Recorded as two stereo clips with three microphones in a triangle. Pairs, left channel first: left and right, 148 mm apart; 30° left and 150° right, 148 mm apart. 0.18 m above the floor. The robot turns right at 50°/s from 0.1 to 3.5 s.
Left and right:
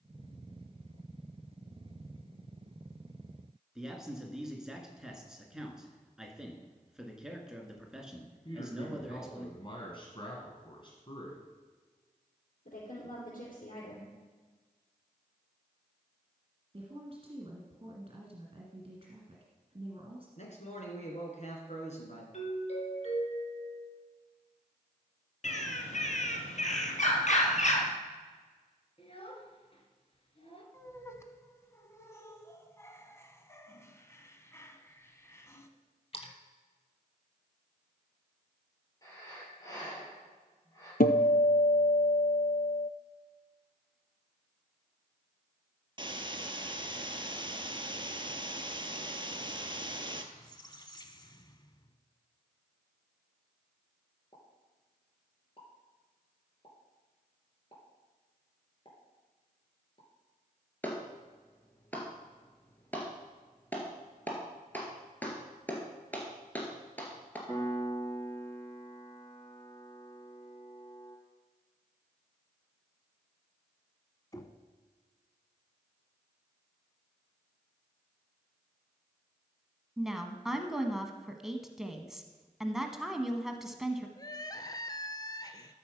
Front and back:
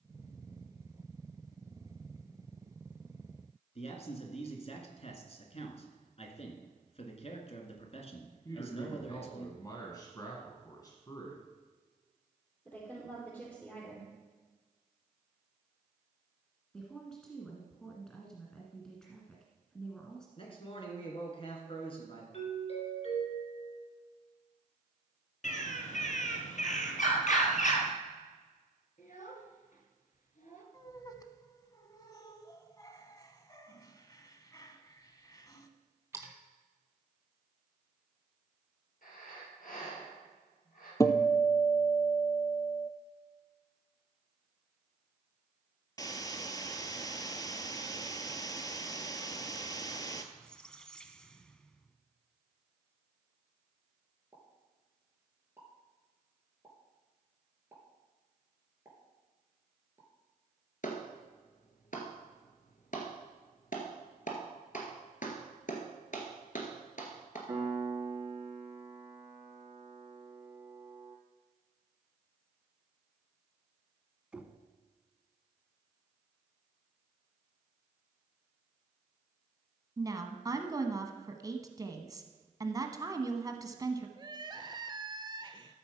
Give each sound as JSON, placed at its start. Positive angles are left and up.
{"t": 3.8, "sound": "a man speaking", "azimuth_deg": -5, "distance_m": 1.9}
{"t": 8.4, "sound": "a man speaking", "azimuth_deg": 75, "distance_m": 1.8}
{"t": 12.7, "sound": "a woman speaking", "azimuth_deg": 110, "distance_m": 4.5}
{"t": 16.7, "sound": "a woman speaking", "azimuth_deg": -55, "distance_m": 1.7}
{"t": 20.4, "sound": "a man speaking", "azimuth_deg": 70, "distance_m": 2.5}
{"t": 22.3, "sound": "a doorbell", "azimuth_deg": 65, "distance_m": 2.5}
{"t": 25.4, "sound": "a bird", "azimuth_deg": 60, "distance_m": 1.5}
{"t": 29.0, "sound": "a child speaking", "azimuth_deg": 45, "distance_m": 2.5}
{"t": 30.7, "sound": "laughter", "azimuth_deg": 50, "distance_m": 1.0}
{"t": 36.1, "sound": "a splash", "azimuth_deg": 140, "distance_m": 1.2}
{"t": 39.0, "sound": "breathing", "azimuth_deg": 25, "distance_m": 4.0}
{"t": 41.0, "sound": "a guitar", "azimuth_deg": 95, "distance_m": 0.7}
{"t": 46.0, "sound": "a hiss", "azimuth_deg": -35, "distance_m": 1.0}
{"t": 50.3, "sound": "a squeak", "azimuth_deg": 110, "distance_m": 0.7}
{"t": 54.3, "sound": "a pop", "azimuth_deg": 140, "distance_m": 3.0}
{"t": 60.8, "sound": "a clap", "azimuth_deg": 10, "distance_m": 2.0}
{"t": 67.5, "sound": "a piano", "azimuth_deg": 145, "distance_m": 4.5}
{"t": 74.3, "sound": "knocking", "azimuth_deg": 135, "distance_m": 0.9}
{"t": 80.0, "sound": "a woman speaking", "azimuth_deg": -175, "distance_m": 1.1}
{"t": 84.2, "sound": "crying", "azimuth_deg": 155, "distance_m": 0.7}